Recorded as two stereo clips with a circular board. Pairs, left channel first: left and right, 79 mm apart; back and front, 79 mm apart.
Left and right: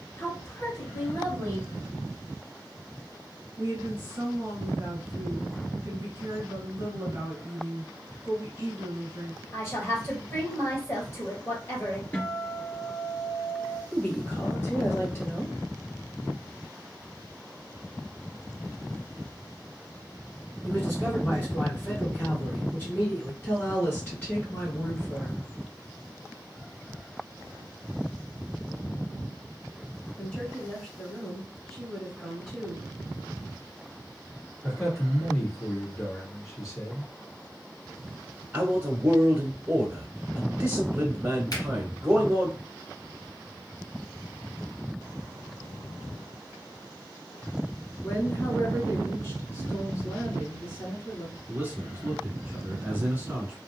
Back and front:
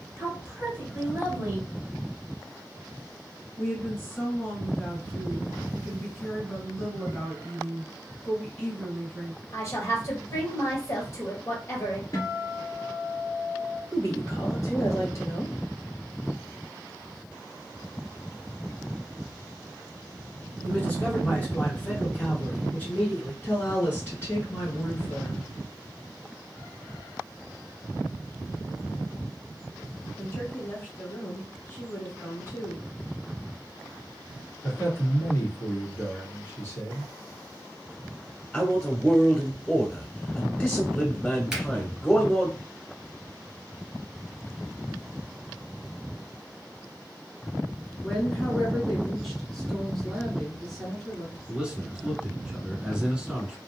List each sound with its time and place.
0.2 s a woman speaking: 55° left, 1.8 m
3.6 s a woman speaking: 120° right, 1.3 m
9.5 s a woman speaking: 140° left, 2.5 m
12.1 s a guitar: 155° left, 2.5 m
13.9 s a woman speaking: 145° left, 1.9 m
20.6 s a man speaking: 135° left, 1.9 m
23.4 s a woman speaking: 135° left, 2 m
30.2 s a woman speaking: 160° left, 1.6 m
34.6 s a man speaking: 130° left, 2.0 m
38.5 s a man speaking: 130° right, 1.1 m
41.5 s a finger snap: 80° left, 2.0 m
48.0 s a woman speaking: 95° left, 1.9 m
51.5 s a man speaking: 60° right, 1.1 m